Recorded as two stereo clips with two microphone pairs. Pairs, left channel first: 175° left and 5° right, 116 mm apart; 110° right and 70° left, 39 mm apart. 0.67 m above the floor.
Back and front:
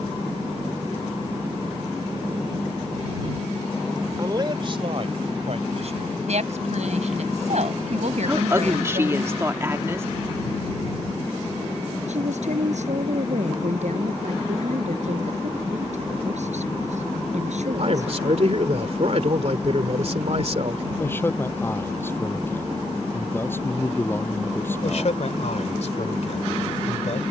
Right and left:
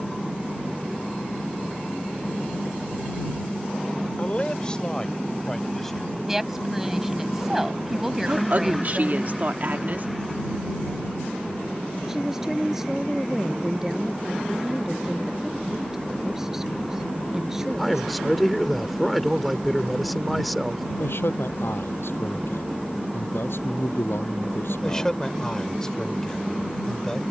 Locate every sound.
4.2 s a man speaking: 60° right; by 6.2 s 25° right
6.3 s a woman speaking: 10° right
8.3 s a woman speaking: 50° left
12.1 s a woman speaking: 10° right
17.8 s a man speaking: 20° right
21.0 s a man speaking: 115° right
24.8 s a man speaking: 175° left